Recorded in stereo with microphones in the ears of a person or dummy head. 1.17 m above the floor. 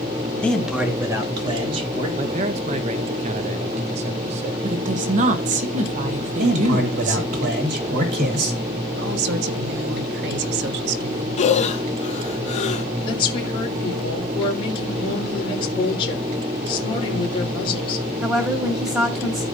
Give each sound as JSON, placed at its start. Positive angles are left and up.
{"t": 0.4, "sound": "a man speaking", "side_deg": 10, "distance_m": 1.5}
{"t": 2.2, "sound": "a man speaking", "side_deg": -30, "distance_m": 0.6}
{"t": 4.6, "sound": "a woman speaking", "side_deg": -35, "distance_m": 0.8}
{"t": 6.4, "sound": "a man speaking", "side_deg": -50, "distance_m": 1.5}
{"t": 9.0, "sound": "a woman speaking", "side_deg": -60, "distance_m": 1.3}
{"t": 11.4, "sound": "breathing", "side_deg": 40, "distance_m": 0.6}
{"t": 13.0, "sound": "a woman speaking", "side_deg": 30, "distance_m": 2.5}
{"t": 18.2, "sound": "a woman speaking", "side_deg": -10, "distance_m": 1.6}